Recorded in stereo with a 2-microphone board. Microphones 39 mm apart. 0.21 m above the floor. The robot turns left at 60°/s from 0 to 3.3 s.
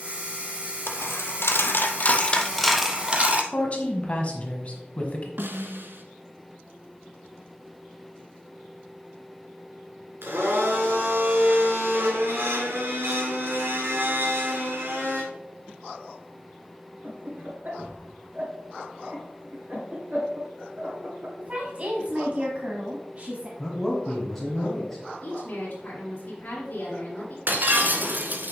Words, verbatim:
fourteen passengers with the... Dear Colonel, she said. That won't be, was a noise. Each marriage partner must be proud of the other and let the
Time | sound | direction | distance
0.9 | a dropped coin | 110° left | 0.8 m
3.5 | a woman speaking | 35° left (ahead or behind) | 1.3 m
5.4 | a snare drum | 60° right (ahead or behind) | 0.9 m
10.2 | a blender | 70° right (ahead or behind) | 2 m
17.0 | laughter | 45° right (ahead or behind) | 2.5 m
21.4 | a woman speaking | 30° right (ahead or behind) | 1.2 m
23.6 | a man speaking | 10° left (ahead or behind) | 1.8 m
25.2 | a woman speaking | 45° left (ahead or behind) | 3.5 m
27.5 | breaking glass | 50° right (ahead or behind) | 1.0 m